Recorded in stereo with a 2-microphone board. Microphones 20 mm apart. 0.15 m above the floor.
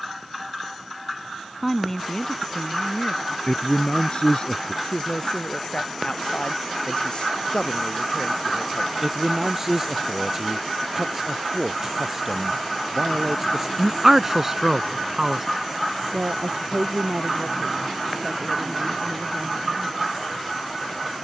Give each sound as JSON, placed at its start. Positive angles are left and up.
{"t": 1.6, "sound": "a woman speaking", "side_deg": 0}
{"t": 3.5, "sound": "a man speaking", "side_deg": 50}
{"t": 4.8, "sound": "a man speaking", "side_deg": 55}
{"t": 9.0, "sound": "a man speaking", "side_deg": -15}
{"t": 13.8, "sound": "a man speaking", "side_deg": -20}
{"t": 16.1, "sound": "a woman speaking", "side_deg": -70}